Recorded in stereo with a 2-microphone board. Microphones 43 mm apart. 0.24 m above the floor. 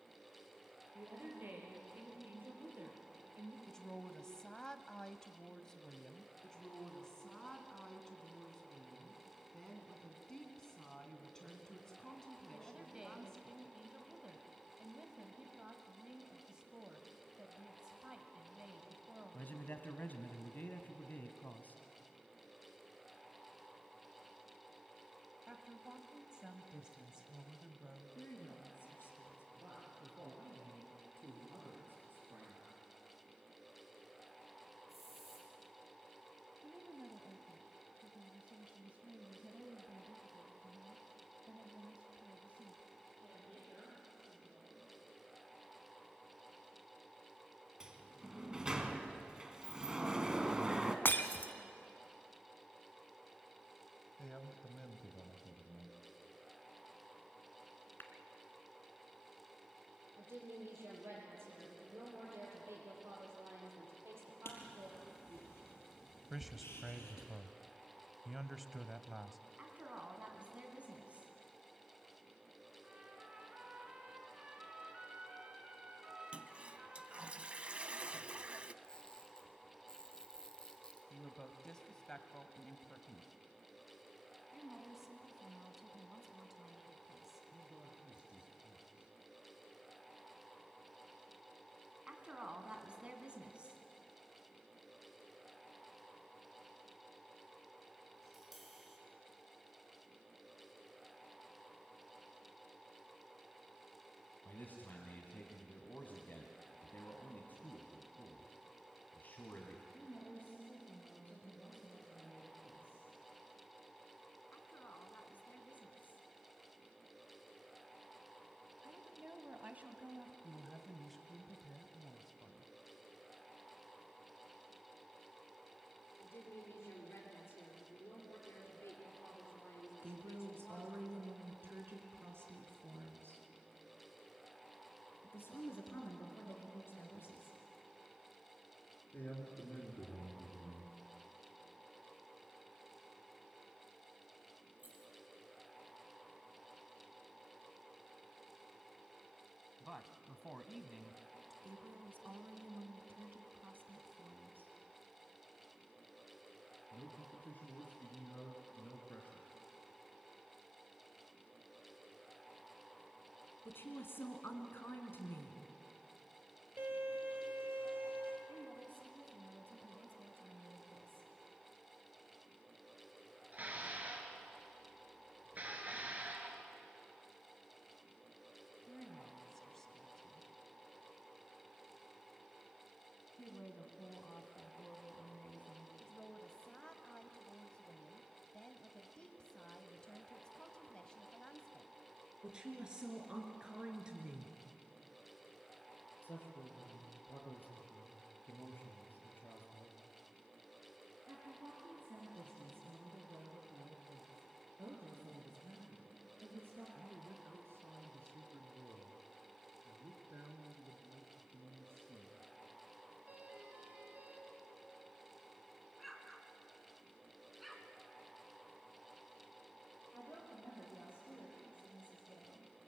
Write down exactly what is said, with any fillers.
The other day, he became the wither. It rolled a sad eye towards William. It rolled a sad eye towards William. Then, with a deep sigh, returned to its contemplation of the landscape. The other day, he became the wither, and with him he brought the ring of discord that bred spite and rage and quarrel. Regiment after regiment, and brigade after brigade crossed. After walking some distance over the road, three yards stood black before him. Two others sprang out. We have another effort, because the finishing swingers had always been difficult for me, and had been used to the seat. Hey, I want the men to go out over there. I didn't mean these young redheads here, but no more dare to hate your father's lions than to face the possibility of you. Precious prayed with her. He understood at last. After all, that was their business. You were both disrespectful and impertinent. Your mother's simple funeral took me once more time to take place. After all, that was their business. By this time they had taken their oars again, but there were only two of them full. And surely your mother's simple funeral took me once more time to take place. After all, that was their business. I don't know where I shall go up. We will have the new screen prepared for once for you. I didn't mean these young redheads here, but you don't want to debate your father's lions. They rode already among turgid, prostrate forms. The sun was upon them before they could reach their horses. They haven't the men to go on. But before evening, Gabriel was already among the turgid, prostrate forms. No competition was speaking of, no pressure. But you are so unkind to me. He laid the whole off the horrible amazing. It rolled a sad eye towards William, then with a deep sigh returned to its contemplation of the landscape. But you are so unkind to me. Suffocating, utterly, emotions, and childhood. After walking some distance along the road of life faces, both of them was happy. They could stop and look outside the secret world, and look down over the great green sea. I don't remember the austerities of Missus Gale.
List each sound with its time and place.
0.9 s a woman speaking: 50° right (ahead or behind), 4.5 m
3.7 s a woman speaking: 15° left (ahead or behind), 1.0 m
6.4 s a woman speaking: 10° left (ahead or behind), 3 m
12.5 s a woman speaking: 20° right (ahead or behind), 1.4 m
19.3 s a man speaking: 45° left (ahead or behind), 1.5 m
25.5 s a woman speaking: 20° right (ahead or behind), 1.4 m
28.1 s a woman speaking: 60° left (ahead or behind), 3.5 m
29.6 s a man speaking: 60° right (ahead or behind), 5 m
34.9 s a hiss: 5° right (ahead or behind), 6 m
36.6 s a woman speaking: 35° right (ahead or behind), 1.2 m
43.2 s a woman speaking: 5° left (ahead or behind), 7.5 m
47.8 s a sliding door: 20° right (ahead or behind), 1.6 m
51.0 s breaking glass: 50° left (ahead or behind), 1.1 m
54.2 s a man speaking: 15° left (ahead or behind), 1.3 m
58.0 s a clap: 60° left (ahead or behind), 2.0 m
60.2 s a woman speaking: 75° right (ahead or behind), 6.5 m
64.5 s writing: 75° left (ahead or behind), 4 m
66.3 s a man speaking: centre (ahead or behind), 0.9 m
69.6 s a woman speaking: 30° right (ahead or behind), 2.5 m
72.8 s a trumpet: 30° right (ahead or behind), 3 m
76.3 s a toilet flushing: 25° right (ahead or behind), 0.6 m
78.8 s a camera shutter: 15° left (ahead or behind), 2.5 m
81.1 s a woman speaking: 15° left (ahead or behind), 1.2 m
84.5 s a woman speaking: 10° right (ahead or behind), 2 m
87.5 s a man speaking: 20° right (ahead or behind), 3.5 m
92.1 s a woman speaking: 25° right (ahead or behind), 2.5 m
98.2 s tapping: 5° right (ahead or behind), 3 m
104.5 s a man speaking: 45° left (ahead or behind), 2 m
109.9 s a woman speaking: 30° left (ahead or behind), 4.5 m
114.5 s a woman speaking: 50° left (ahead or behind), 2.5 m
118.8 s a woman speaking: 35° right (ahead or behind), 1.7 m
120.4 s a woman speaking: centre (ahead or behind), 1.3 m
126.2 s a woman speaking: 75° left (ahead or behind), 6 m
130.0 s a woman speaking: 65° right (ahead or behind), 3.5 m
135.2 s a woman speaking: 60° left (ahead or behind), 4 m
139.1 s a man speaking: 40° left (ahead or behind), 3.5 m
144.8 s keys jangling: 45° right (ahead or behind), 5.5 m
149.8 s a man speaking: 5° right (ahead or behind), 1.3 m
151.6 s a woman speaking: 50° right (ahead or behind), 2.5 m
156.9 s a man speaking: 40° left (ahead or behind), 2.5 m
163.7 s a woman speaking: 60° left (ahead or behind), 2.5 m
166.8 s a violin: 55° right (ahead or behind), 2 m
168.5 s a woman speaking: 60° right (ahead or behind), 4 m
173.5 s dishes clattering: 40° right (ahead or behind), 2.5 m
178.9 s a woman speaking: 15° left (ahead or behind), 2.5 m
183.4 s a woman speaking: 40° left (ahead or behind), 2.5 m
186.0 s a woman speaking: 20° left (ahead or behind), 1.1 m
192.4 s a woman speaking: 20° right (ahead or behind), 3 m
196.2 s a man speaking: 55° left (ahead or behind), 4 m
201.3 s a woman speaking: 65° right (ahead or behind), 4 m
206.9 s a man speaking: 65° right (ahead or behind), 2.5 m
213.3 s a doorbell: 45° right (ahead or behind), 2.5 m
216.0 s an explosion: centre (ahead or behind), 2.5 m
220.1 s a woman speaking: 40° left (ahead or behind), 8 m